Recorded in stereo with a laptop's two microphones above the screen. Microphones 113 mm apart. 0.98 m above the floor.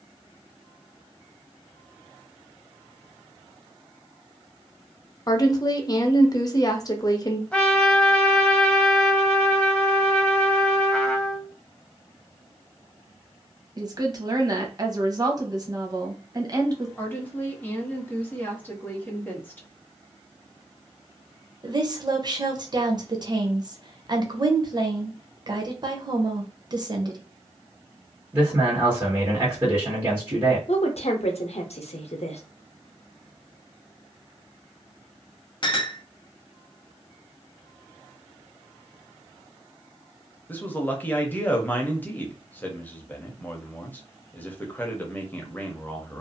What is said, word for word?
Ardently and enthusiastically can It is good to learn that, as a result of this novel, an end was ardently and enthusiastically convinced. This slope shelved down to the Thames, and Gwynplaine, guided by Homo, descended. This man also made an expedition against Judea. What would Temperance and Hepsy say to this? This was a lucky idea of mine indeed, said Missus Bennet more than once, as if the credit of making it rain were all her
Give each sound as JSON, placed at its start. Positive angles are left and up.
{"t": 5.3, "sound": "a woman speaking", "side_deg": 35, "distance_m": 0.5}
{"t": 7.5, "sound": "a trumpet", "side_deg": 10, "distance_m": 0.5}
{"t": 13.8, "sound": "a woman speaking", "side_deg": -35, "distance_m": 0.7}
{"t": 17.0, "sound": "a woman speaking", "side_deg": 15, "distance_m": 1.1}
{"t": 21.6, "sound": "a woman speaking", "side_deg": -40, "distance_m": 0.5}
{"t": 28.3, "sound": "a man speaking", "side_deg": -20, "distance_m": 1.4}
{"t": 30.7, "sound": "a woman speaking", "side_deg": 70, "distance_m": 0.7}
{"t": 35.6, "sound": "a clink", "side_deg": 45, "distance_m": 0.7}
{"t": 40.5, "sound": "a man speaking", "side_deg": 15, "distance_m": 0.6}